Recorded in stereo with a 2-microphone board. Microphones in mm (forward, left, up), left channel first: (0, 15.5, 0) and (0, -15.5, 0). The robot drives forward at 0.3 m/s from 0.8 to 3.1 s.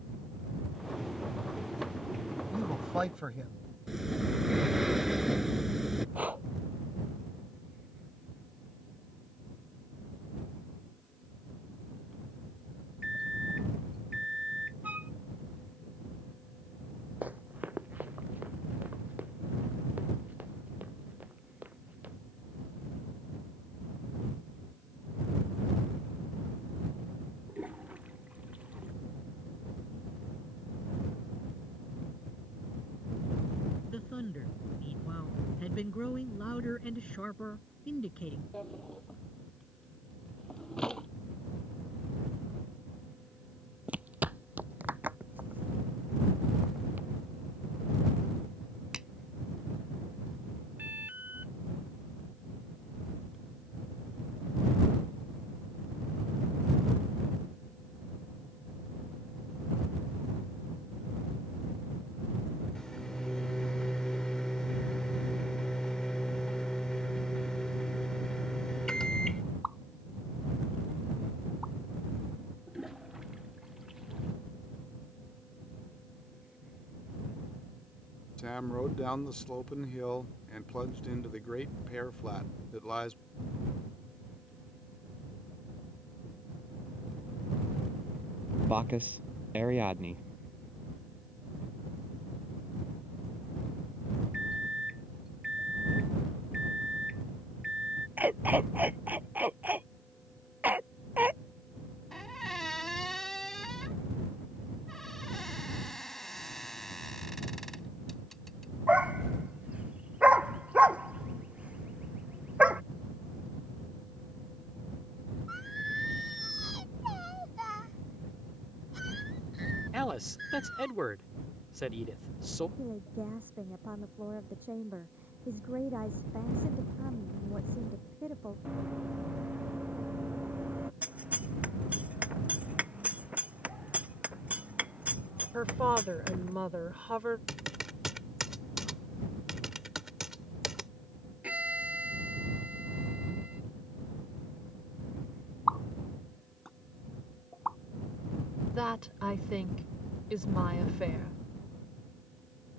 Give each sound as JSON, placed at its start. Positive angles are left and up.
{"t": 2.5, "sound": "a man speaking", "side_deg": -25}
{"t": 3.9, "sound": "breathing", "side_deg": -10}
{"t": 6.2, "sound": "breathing", "side_deg": -55}
{"t": 13.0, "sound": "a microwave", "side_deg": -10}
{"t": 14.8, "sound": "a flute", "side_deg": -60}
{"t": 17.2, "sound": "running footsteps", "side_deg": -55}
{"t": 27.5, "sound": "a toilet flushing", "side_deg": -50}
{"t": 33.9, "sound": "a man speaking", "side_deg": 35}
{"t": 38.5, "sound": "a drawer", "side_deg": 25}
{"t": 43.9, "sound": "footsteps", "side_deg": -50}
{"t": 48.9, "sound": "a finger snap", "side_deg": -20}
{"t": 50.8, "sound": "an alarm", "side_deg": -65}
{"t": 62.8, "sound": "a microwave", "side_deg": 20}
{"t": 69.6, "sound": "a pop", "side_deg": -20}
{"t": 72.7, "sound": "a toilet flushing", "side_deg": -10}
{"t": 78.4, "sound": "a man speaking", "side_deg": 25}
{"t": 88.7, "sound": "a man speaking", "side_deg": -60}
{"t": 94.3, "sound": "a microwave", "side_deg": -20}
{"t": 98.2, "sound": "a dog barking", "side_deg": -65}
{"t": 102.1, "sound": "a squeak", "side_deg": 10}
{"t": 108.9, "sound": "a dog barking", "side_deg": -45}
{"t": 115.5, "sound": "singing", "side_deg": -5}
{"t": 119.9, "sound": "a man speaking", "side_deg": -5}
{"t": 122.8, "sound": "a woman speaking", "side_deg": -85}
{"t": 128.7, "sound": "running footsteps", "side_deg": -50}
{"t": 131.0, "sound": "scissors", "side_deg": -50}
{"t": 135.5, "sound": "a woman speaking", "side_deg": -45}
{"t": 137.5, "sound": "typing on a keyboard", "side_deg": -15}
{"t": 141.4, "sound": "a violin", "side_deg": -45}
{"t": 145.7, "sound": "a pop", "side_deg": 15}
{"t": 148.7, "sound": "a woman speaking", "side_deg": -30}